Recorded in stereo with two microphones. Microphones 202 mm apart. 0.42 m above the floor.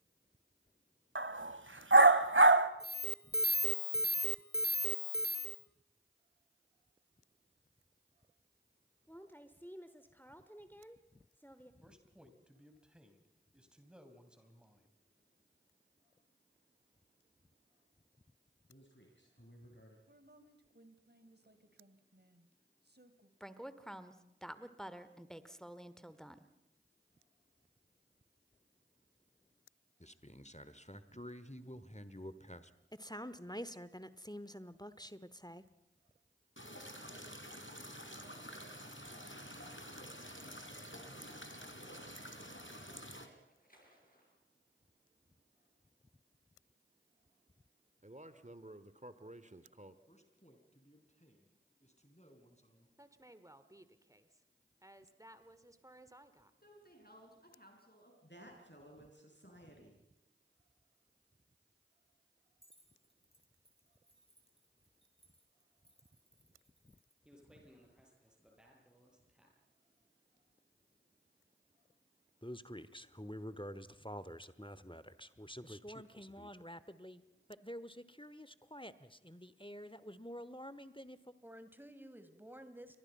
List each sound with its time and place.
1.1 s a dog barking: 75° right (ahead or behind), 1.0 m
2.8 s an alarm: 55° left (ahead or behind), 0.8 m
9.1 s a woman speaking: 10° left (ahead or behind), 1.2 m
11.8 s a man speaking: 5° right (ahead or behind), 3.5 m
18.7 s a man speaking: 65° left (ahead or behind), 3 m
20.1 s a woman speaking: 55° right (ahead or behind), 2 m
23.4 s a woman speaking: 5° left (ahead or behind), 1.3 m
30.0 s a man speaking: 35° left (ahead or behind), 1.2 m
32.9 s a woman speaking: 20° left (ahead or behind), 1.0 m
36.6 s dripping: 75° left (ahead or behind), 2.5 m
43.4 s a splash: 45° left (ahead or behind), 5.5 m
48.0 s a man speaking: 35° right (ahead or behind), 1.3 m
50.1 s a man speaking: 35° left (ahead or behind), 4 m
53.0 s a woman speaking: 15° right (ahead or behind), 1.5 m
56.6 s a woman speaking: 50° left (ahead or behind), 6 m
58.2 s a woman speaking: 60° left (ahead or behind), 7 m
62.6 s keys jangling: 30° left (ahead or behind), 4.5 m
67.2 s a man speaking: 5° right (ahead or behind), 8 m
72.4 s a man speaking: 25° left (ahead or behind), 0.9 m
75.6 s a man speaking: 25° left (ahead or behind), 1.0 m
81.4 s a woman speaking: 10° right (ahead or behind), 1.9 m